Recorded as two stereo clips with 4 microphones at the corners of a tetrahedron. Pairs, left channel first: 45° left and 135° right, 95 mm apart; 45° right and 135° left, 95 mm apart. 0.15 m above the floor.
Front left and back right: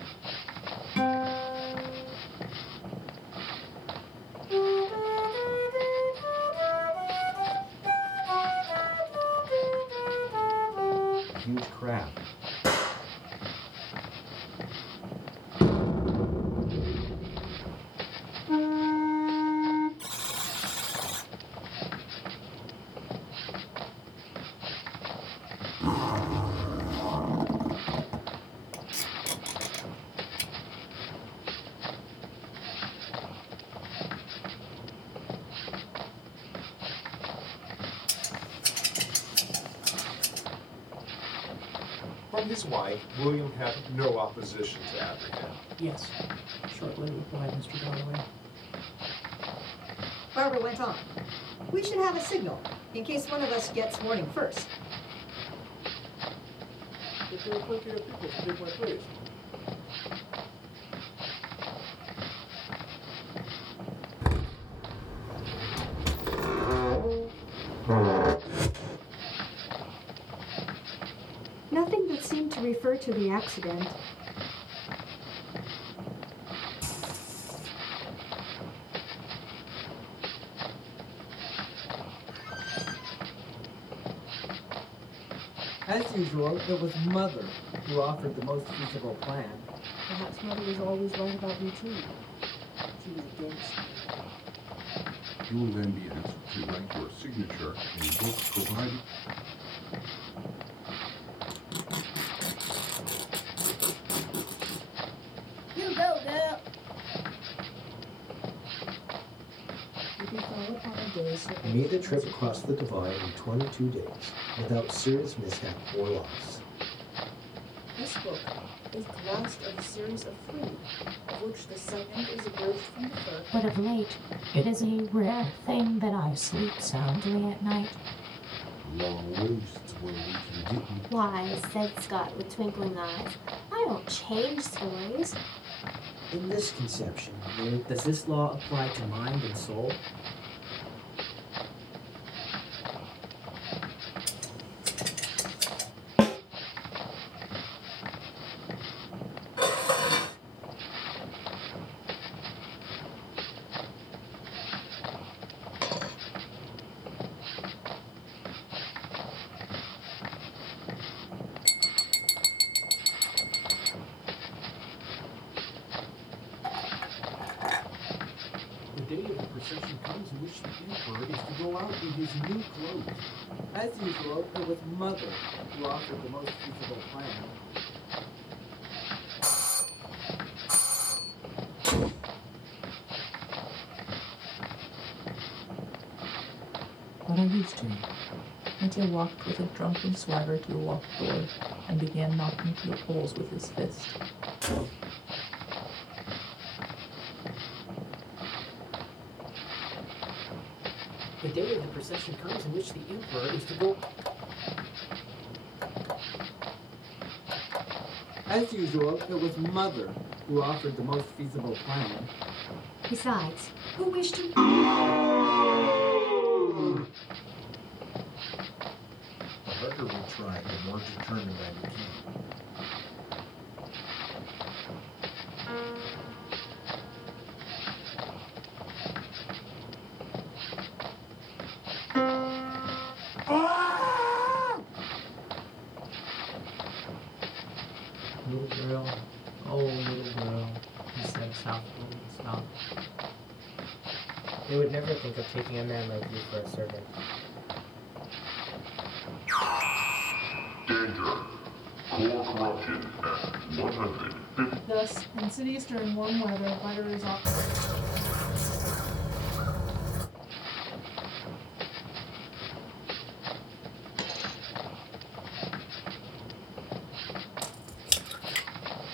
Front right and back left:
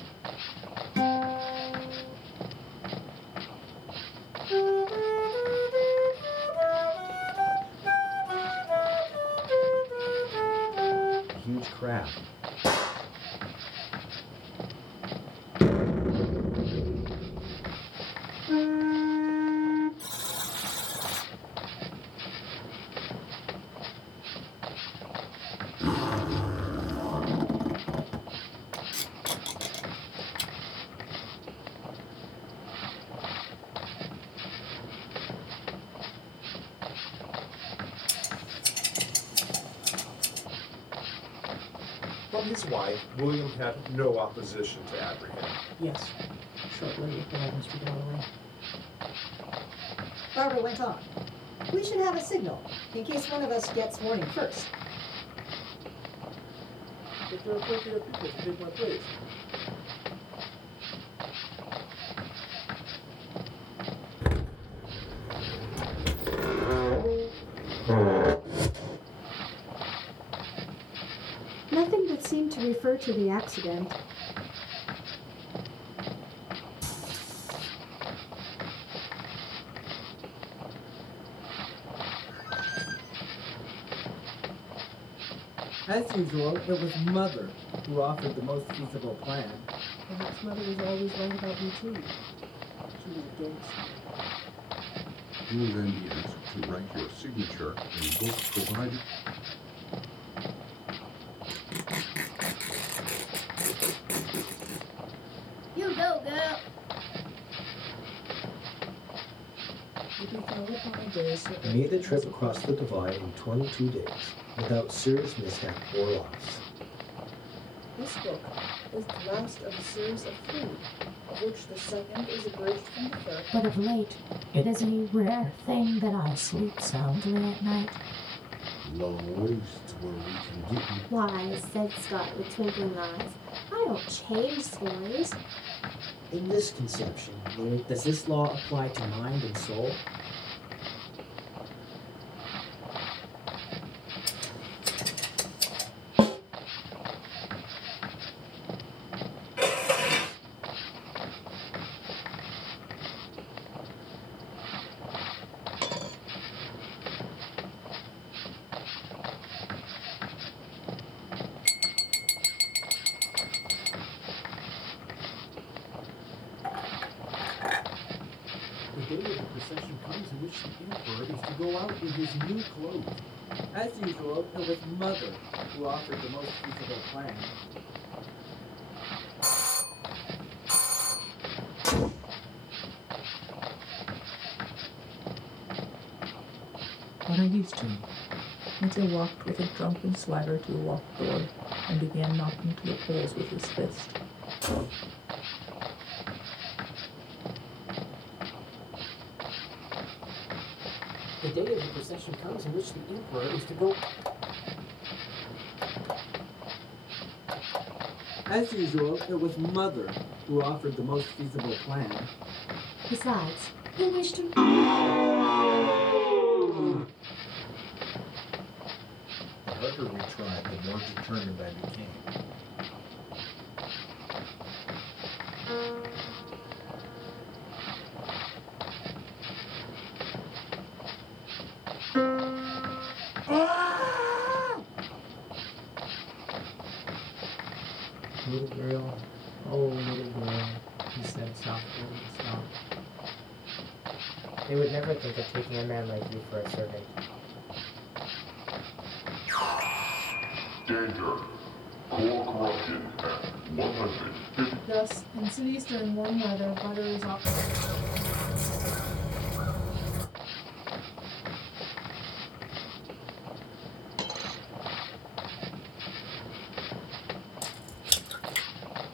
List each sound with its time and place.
1.0 s a guitar: 155° left, 1.6 m
4.5 s a flute: 110° right, 1.6 m
11.3 s a man speaking: 170° left, 1.1 m
12.6 s a gunshot: 10° right, 1.1 m
15.6 s an explosion: 40° left, 0.6 m
18.5 s a flute: 30° left, 1.3 m
20.0 s a buzzer: 55° right, 1.2 m
25.8 s a zipper: 140° right, 0.5 m
28.7 s tape being pulled: 20° right, 0.8 m
38.1 s scissors: 60° right, 1.9 m
42.3 s a man speaking: 30° right, 1.7 m
45.8 s a woman speaking: 50° right, 1.6 m
50.4 s a woman speaking: 40° right, 2 m
57.3 s a man speaking: 140° right, 1.6 m
64.2 s a door slam: 160° right, 1.0 m
68.4 s a whoosh: 170° left, 0.8 m
71.7 s a woman speaking: 125° left, 1.1 m
76.8 s frying: 70° right, 1.2 m
82.3 s a squeak: 35° right, 0.7 m
85.9 s a man speaking: 70° right, 1.0 m
90.1 s a woman speaking: 70° left, 1.1 m
95.5 s a man speaking: 150° right, 1.1 m
98.0 s keys jangling: 130° right, 1.3 m
101.5 s tearing paper: 20° left, 0.5 m
105.8 s a child speaking: 170° right, 0.6 m
110.2 s a woman speaking: 75° right, 1.3 m
111.6 s a man speaking: 120° right, 1.4 m
118.0 s a woman speaking: 110° right, 1.8 m
123.5 s a woman speaking: 160° left, 1.6 m
128.8 s a man speaking: 150° right, 1.3 m
131.1 s a woman speaking: 135° left, 1.2 m
136.3 s a man speaking: 55° right, 1.6 m
137.9 s a man speaking: 70° right, 1.9 m
144.3 s scissors: 50° right, 1.3 m
146.2 s a snare drum: 135° left, 0.6 m
149.6 s dishes clattering: 30° left, 1.4 m
155.8 s a dropped coin: 150° left, 0.6 m
161.7 s tapping: 30° left, 0.8 m
166.6 s a clink: 20° left, 0.8 m
168.9 s a man speaking: 175° left, 1.1 m
173.7 s a man speaking: 5° left, 1.2 m
179.4 s a doorbell: 5° left, 1.6 m
181.8 s a gunshot: 100° right, 0.8 m
187.3 s a woman speaking: 60° left, 1.1 m
188.8 s a woman speaking: 30° right, 1.1 m
194.6 s a gunshot: 40° right, 1.3 m
201.4 s a man speaking: 45° right, 1.8 m
204.0 s an alarm clock: 5° right, 1.0 m
208.5 s a man speaking: 55° right, 1.5 m
213.1 s a woman speaking: 45° right, 2 m
214.6 s a scream: 140° right, 1.5 m
219.7 s a man speaking: 5° right, 1.8 m
225.7 s a piano: 155° left, 0.9 m
232.1 s a piano: 100° left, 0.8 m
233.5 s a scream: 80° left, 1.0 m
238.4 s a man speaking: 160° left, 1.7 m
244.7 s a man speaking: 175° right, 1.2 m
249.5 s an alarm: 55° right, 2.5 m
254.9 s a woman speaking: 70° right, 1.3 m
257.4 s a bird: 115° right, 2.0 m
264.2 s a dropped coin: 90° left, 0.5 m
267.6 s a crack: 50° right, 1.4 m